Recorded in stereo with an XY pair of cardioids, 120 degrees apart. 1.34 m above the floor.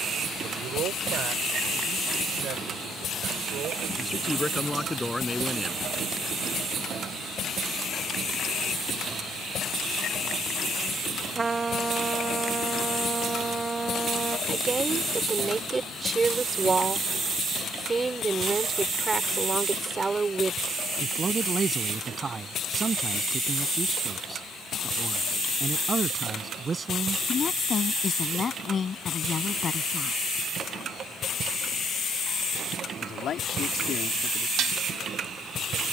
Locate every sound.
0.4 s a man speaking: 70° right
4.0 s a man speaking: 10° left
11.3 s a trumpet: 30° right
14.5 s a woman speaking: 25° right
21.0 s a man speaking: 30° right
27.3 s a woman speaking: 35° left
33.0 s a man speaking: 55° left
34.6 s dishes clattering: 60° right